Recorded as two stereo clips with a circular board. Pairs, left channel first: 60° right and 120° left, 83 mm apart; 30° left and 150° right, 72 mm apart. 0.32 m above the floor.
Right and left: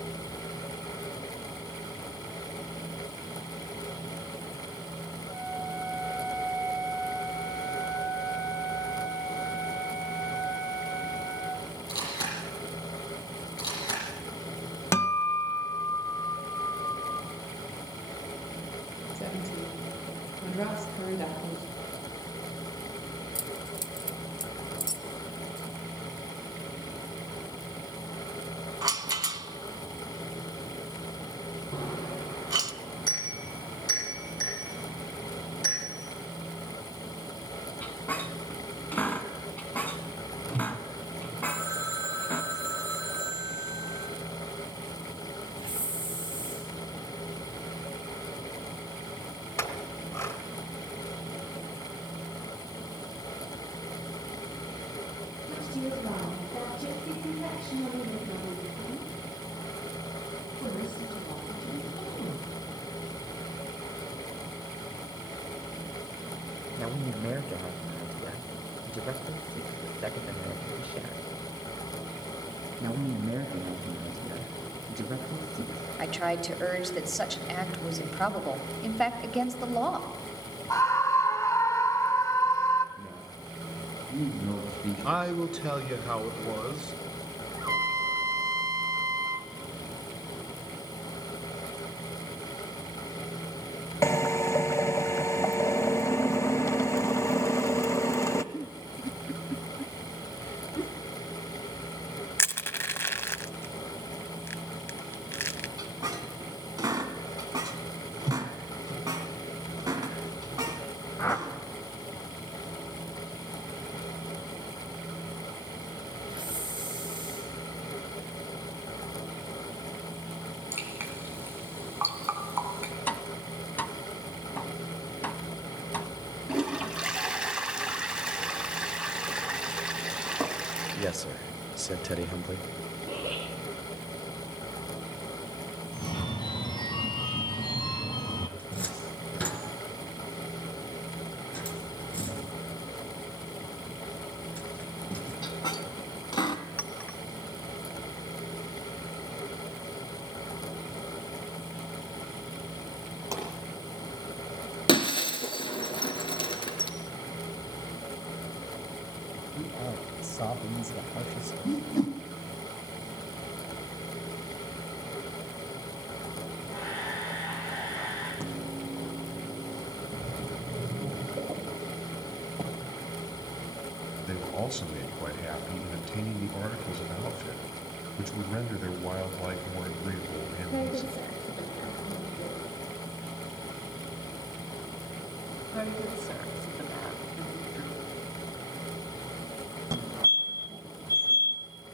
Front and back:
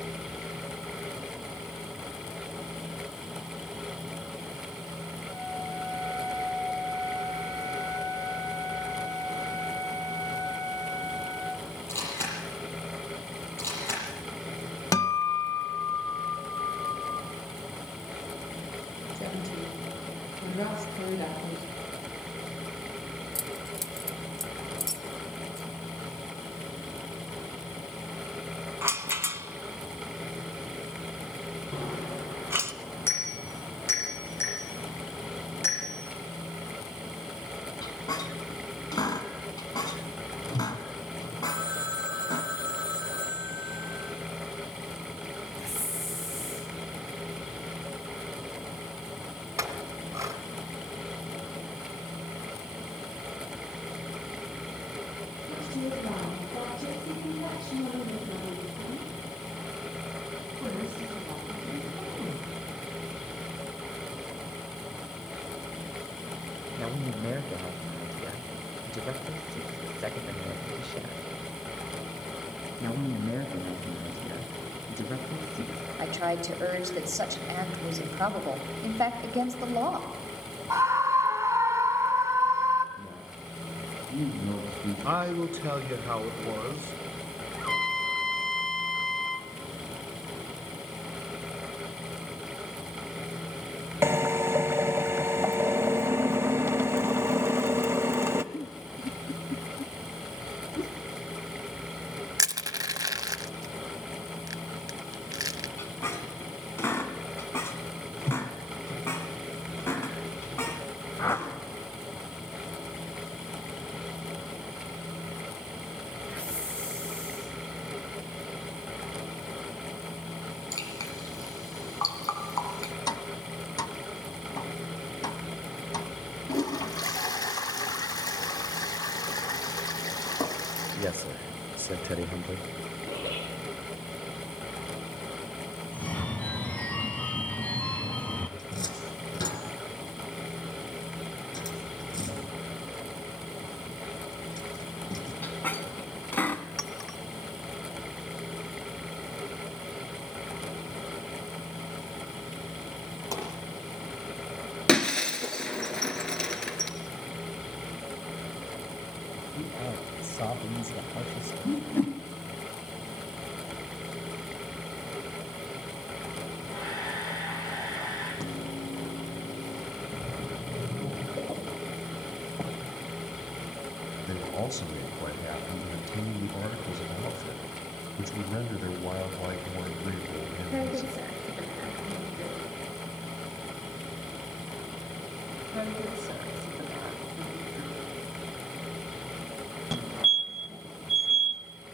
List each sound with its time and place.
5.3 s a flute: 70° left, 3.5 m
11.9 s a camera shutter: 25° right, 8 m
14.9 s a guitar: 5° right, 0.7 m
19.1 s a woman speaking: 5° right, 5 m
23.4 s keys jangling: 55° right, 1.2 m
28.8 s a rattle: 160° left, 0.9 m
31.7 s a bicycle bell: 25° right, 7 m
37.8 s a squeak: 10° left, 1.6 m
41.4 s a phone ringing: 5° left, 8 m
45.6 s a hiss: 65° right, 4.5 m
49.6 s a clink: 110° right, 2.5 m
55.5 s a woman speaking: 15° left, 7 m
60.4 s a woman speaking: 75° right, 9 m
66.8 s a man speaking: 135° left, 1.1 m
72.8 s a man speaking: 80° left, 3.5 m
76.0 s a woman speaking: 145° right, 1.8 m
80.7 s a scream: 105° right, 2.5 m
83.0 s a man speaking: 25° left, 7.5 m
85.0 s a man speaking: 165° right, 1.2 m
87.6 s a trumpet: 110° left, 1.2 m
94.0 s a drill: 100° right, 0.8 m
98.5 s a giggle: 10° left, 1.1 m
102.4 s crushing: 120° right, 0.6 m
105.8 s a squeak: 85° left, 2.0 m
111.2 s a whoosh: 10° right, 1.3 m
116.3 s a hiss: 105° left, 5 m
120.7 s dripping: 60° left, 3.5 m
123.1 s tapping: 10° left, 0.8 m
126.5 s a toilet flushing: 45° left, 1.7 m
130.9 s a man speaking: 150° right, 0.9 m
133.1 s laughter: 65° left, 8.5 m
135.9 s a phone ringing: 40° right, 1.5 m
138.6 s a cupboard door: 15° left, 3 m
145.4 s a squeak: 30° right, 1.1 m
146.8 s a clink: 45° right, 0.7 m
153.3 s a pop: 70° left, 8 m
154.9 s breaking glass: 50° right, 1.8 m
159.6 s a man speaking: 15° right, 1.6 m
161.7 s a whoosh: 30° right, 1.0 m
166.7 s a camera shutter: 5° right, 10 m
168.4 s a microwave: 55° left, 8 m
169.9 s a splash: 90° left, 5 m
174.2 s a man speaking: 20° left, 2.5 m
180.7 s a woman speaking: 65° right, 5 m
185.7 s a woman speaking: 130° right, 1.7 m
189.9 s a fire alarm: 125° left, 2.5 m